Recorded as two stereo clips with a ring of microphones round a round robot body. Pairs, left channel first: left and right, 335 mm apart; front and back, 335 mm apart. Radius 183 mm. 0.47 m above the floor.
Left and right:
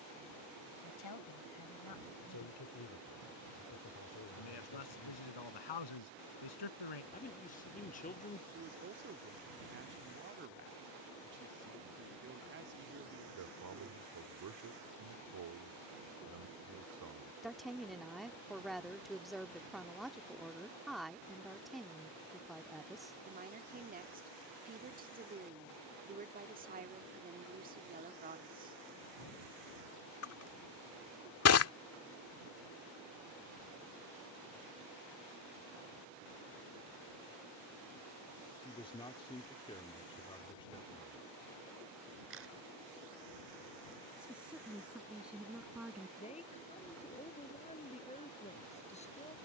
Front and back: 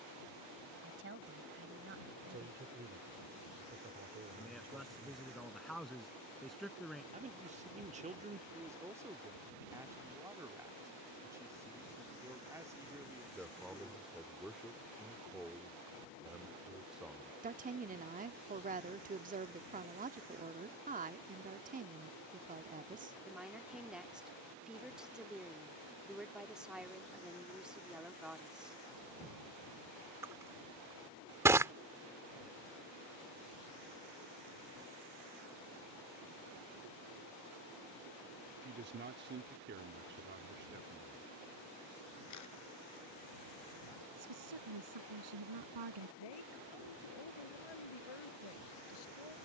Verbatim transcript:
Watch out, though, they will not let Tim, you. take the lever. It's like fucking Napoleon. I mean, after us visited all the houses, they stripped the rain. Haven't you seen, children? There was also the ash and water rat, which you see through the door as you hear the... Their fathers had worshipped in cold and the sun. D'Artagnan and I, or rather, to observe the chronological order, I am D'Artagnan, replied Athos. The miner came next, fevered to delirium, lured by the siren of an elusive yellow goddess. He does not seem to care much about her stepmother. This was certainly something she had not bargained. They come to overrun the Earthlings, destroy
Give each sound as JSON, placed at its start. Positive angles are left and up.
{"t": 0.8, "sound": "a woman speaking", "azimuth_deg": 120}
{"t": 2.3, "sound": "a man speaking", "azimuth_deg": 120}
{"t": 4.4, "sound": "a man speaking", "azimuth_deg": 90}
{"t": 7.1, "sound": "a man speaking", "azimuth_deg": 130}
{"t": 8.5, "sound": "a man speaking", "azimuth_deg": -105}
{"t": 13.3, "sound": "a man speaking", "azimuth_deg": -95}
{"t": 17.4, "sound": "a woman speaking", "azimuth_deg": 180}
{"t": 23.2, "sound": "a woman speaking", "azimuth_deg": -95}
{"t": 30.2, "sound": "crushing", "azimuth_deg": 100}
{"t": 38.6, "sound": "a man speaking", "azimuth_deg": 155}
{"t": 42.3, "sound": "a camera shutter", "azimuth_deg": -35}
{"t": 44.2, "sound": "a woman speaking", "azimuth_deg": -175}
{"t": 46.2, "sound": "a woman speaking", "azimuth_deg": 20}